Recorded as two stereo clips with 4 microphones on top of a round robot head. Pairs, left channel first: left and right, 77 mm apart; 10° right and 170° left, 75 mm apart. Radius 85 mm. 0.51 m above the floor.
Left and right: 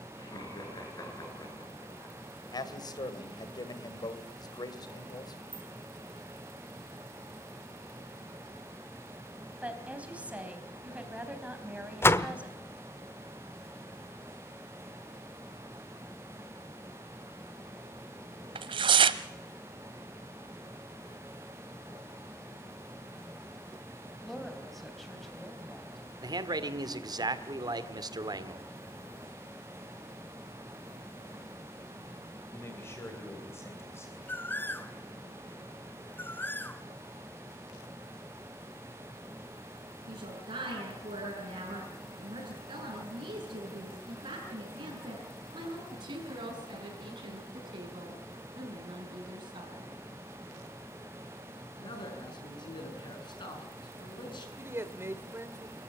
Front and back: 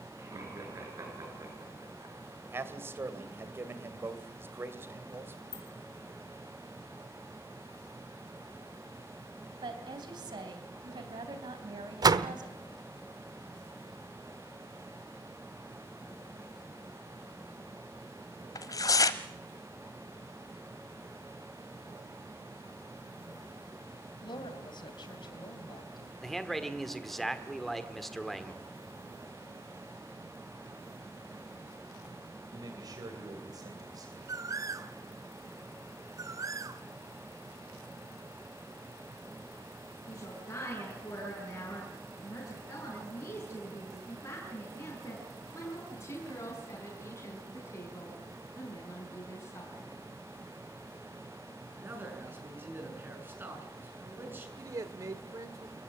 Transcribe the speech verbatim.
Atty Sterling had given him both his greatest impulse. But as you say, you had rather not marry at present. Laura was at church that. The handwriting is exactly like Mister Lang. You may be sure you will be sentenced. You shall die in a quarter of an hour. And Richard Fellow amazed to the in fact, in his hand said, I hope the two girls sat at each end of the table, and then on either side. Now they're asking to see that a pair of stockings, which he has made friends with.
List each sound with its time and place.
0.2 s laughter: 125° left, 9 m; by 2.1 s 130° left, 9.5 m
2.5 s a man speaking: 115° left, 2.5 m
5.5 s a bicycle bell: 20° right, 5 m
9.6 s a woman speaking: 165° right, 3.5 m
12.0 s a door slam: 145° left, 1.1 m
18.6 s tearing paper: 60° right, 0.6 m
24.2 s a woman speaking: straight ahead, 3 m
26.2 s a man speaking: 95° right, 1.8 m
32.5 s a man speaking: 145° left, 3 m
34.3 s a bird: 145° left, 1.5 m
40.1 s a woman speaking: 75° right, 7 m
45.9 s a woman speaking: 65° right, 6 m
51.8 s a man speaking: 110° left, 6.5 m
54.6 s a man speaking: 145° right, 1.9 m